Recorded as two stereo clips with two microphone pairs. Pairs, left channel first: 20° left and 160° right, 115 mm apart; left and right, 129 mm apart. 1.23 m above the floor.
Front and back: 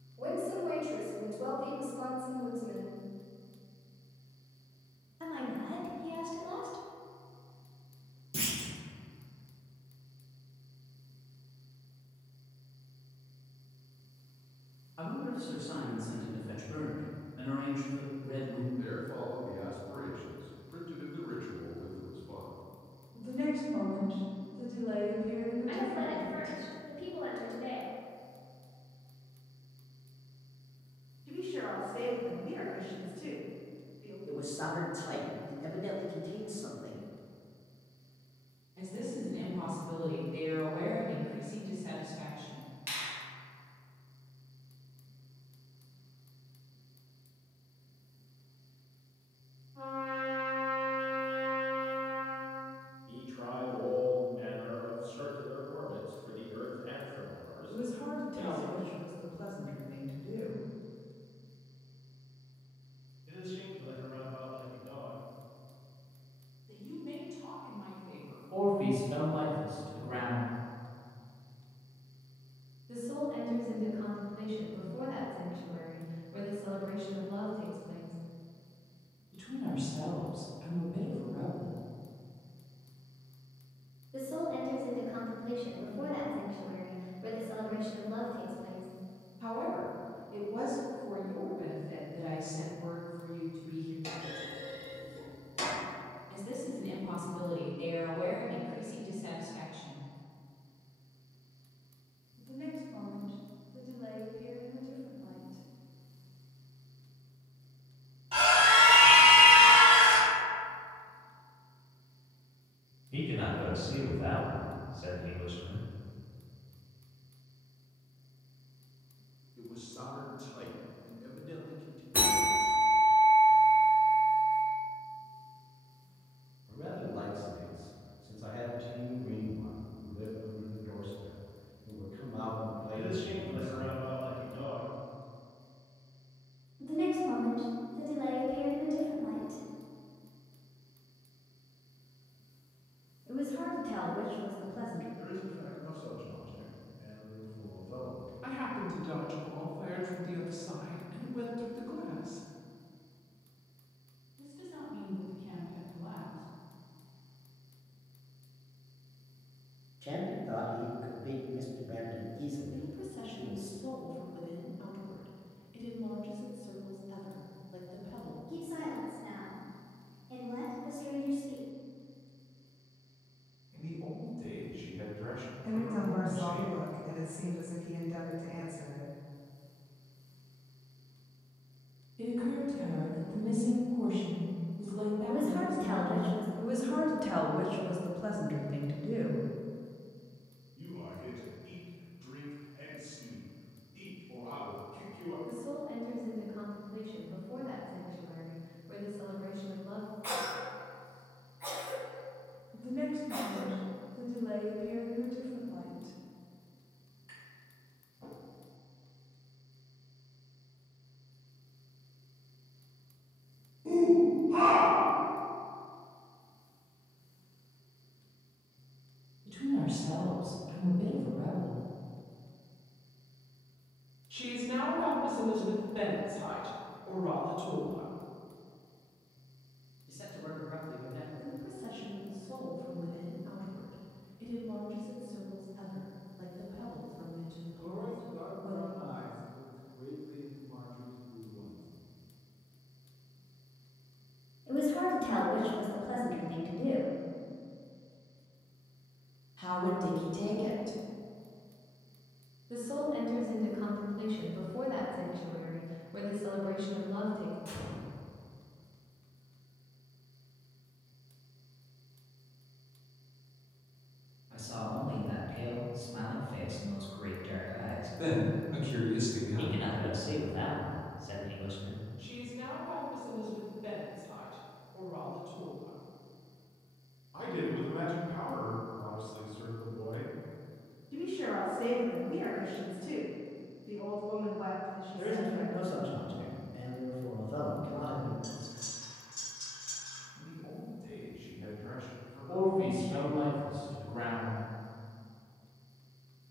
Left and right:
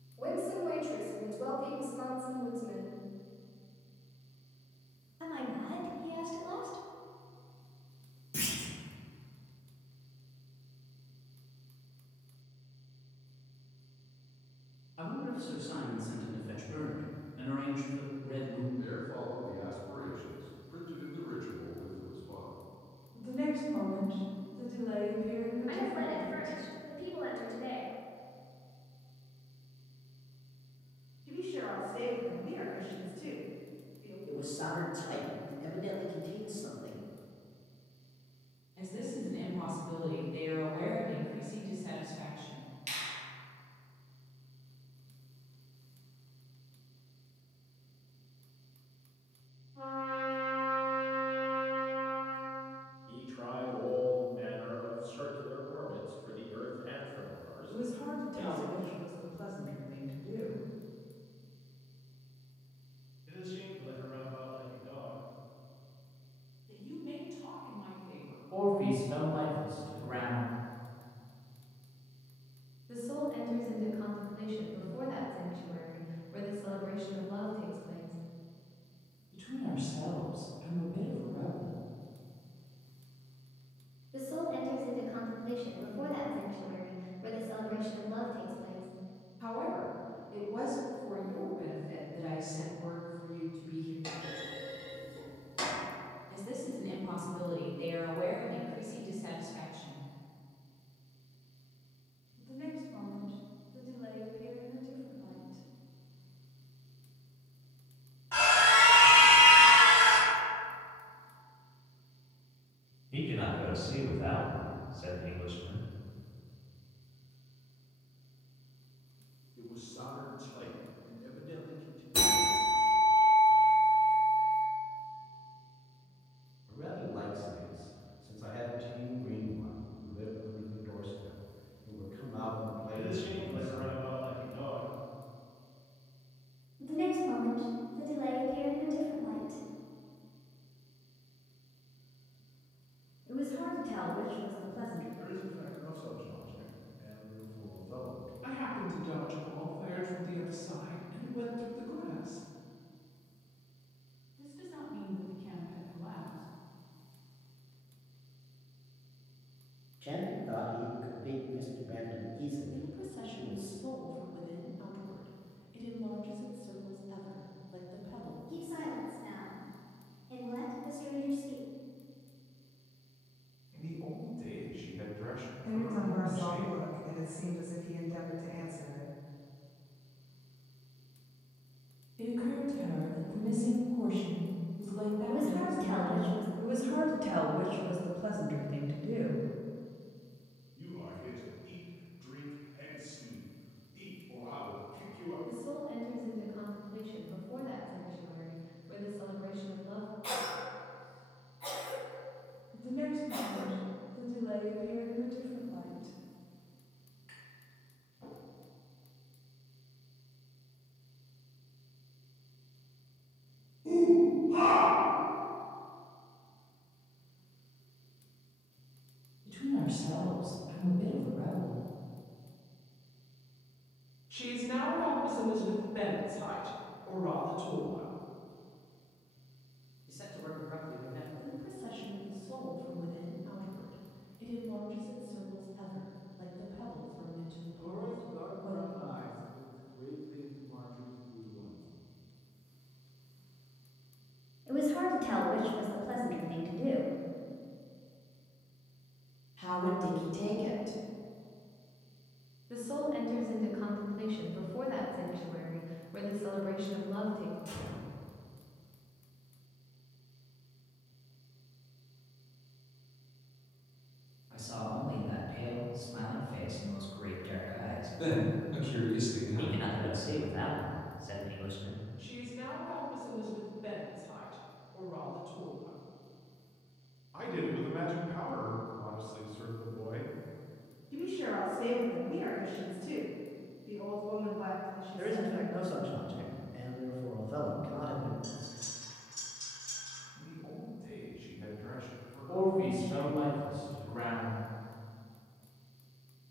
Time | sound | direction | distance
0.2 | a woman speaking | straight behind | 1.4 m
5.2 | a woman speaking | 125° right | 0.6 m
8.3 | a clunk | 165° left | 0.5 m
15.0 | a man speaking | 80° left | 0.6 m
18.8 | a man speaking | 75° left | 0.6 m
23.1 | a woman speaking | 175° left | 1.3 m
25.7 | a woman speaking | 20° left | 0.7 m
31.3 | a woman speaking | 100° left | 1.2 m
34.3 | a man speaking | 90° left | 0.6 m
38.8 | a woman speaking | 140° left | 0.8 m
42.9 | a finger snap | 85° right | 0.6 m
49.8 | a trumpet | 115° right | 1.4 m
53.1 | a man speaking | 175° right | 0.9 m
57.6 | a woman speaking | 25° left | 0.9 m
63.3 | a man speaking | straight behind | 1.2 m
66.7 | a woman speaking | 80° left | 1.0 m
68.5 | a man speaking | 160° right | 0.7 m
72.9 | a woman speaking | straight behind | 0.9 m
79.3 | a woman speaking | 115° left | 1.2 m
84.1 | a woman speaking | 120° right | 1.0 m
89.4 | a woman speaking | 175° left | 0.7 m
94.0 | a clunk | 35° left | 0.9 m
96.3 | a woman speaking | 20° left | 0.7 m
102.4 | a woman speaking | 175° left | 1.4 m
108.3 | a scream | 165° left | 1.3 m
113.1 | a man speaking | straight behind | 1.5 m
119.6 | a man speaking | 105° left | 0.7 m
122.1 | a bell | 130° left | 0.8 m
126.7 | a man speaking | straight behind | 1.6 m
132.9 | a man speaking | 160° left | 1.2 m
136.8 | a woman speaking | 110° right | 1.1 m
143.3 | a woman speaking | 105° left | 0.5 m
145.2 | a man speaking | 15° left | 0.9 m
148.4 | a woman speaking | 115° left | 0.9 m
154.4 | a woman speaking | straight behind | 1.5 m
160.0 | a man speaking | 140° right | 0.6 m
162.7 | a woman speaking | 40° left | 0.6 m
168.5 | a woman speaking | 125° right | 0.7 m
173.7 | a man speaking | 175° right | 1.5 m
175.6 | a woman speaking | 110° left | 0.6 m
182.2 | a woman speaking | straight behind | 1.5 m
185.2 | a woman speaking | 85° right | 0.7 m
186.6 | a woman speaking | 65° right | 0.6 m
190.8 | a man speaking | 155° right | 0.7 m
195.4 | a woman speaking | 135° left | 1.1 m
200.2 | a cough | 130° left | 0.8 m
202.7 | a woman speaking | 125° left | 0.6 m
207.3 | tapping | 165° left | 1.5 m
213.8 | a shout | 125° left | 1.0 m
219.4 | a woman speaking | 145° right | 1.1 m
224.3 | a woman speaking | 165° left | 1.0 m
230.1 | a man speaking | 20° left | 0.6 m
231.4 | a woman speaking | 140° left | 1.0 m
237.8 | a man speaking | 120° right | 0.9 m
244.7 | a woman speaking | 10° right | 0.7 m
249.6 | a woman speaking | 70° left | 0.7 m
252.7 | a woman speaking | 160° right | 0.6 m
257.6 | a gunshot | 100° left | 1.1 m
264.5 | a man speaking | 145° right | 0.7 m
268.2 | a man speaking | 130° left | 0.8 m
269.6 | a man speaking | 15° left | 0.6 m
272.2 | a woman speaking | straight behind | 1.3 m
277.3 | a man speaking | 10° right | 0.6 m
281.1 | a woman speaking | 70° left | 1.1 m
285.2 | a man speaking | 5° right | 0.6 m
288.4 | cutlery clinking | 85° left | 1.3 m
290.4 | a man speaking | 15° left | 1.0 m
292.5 | a man speaking | 170° left | 1.1 m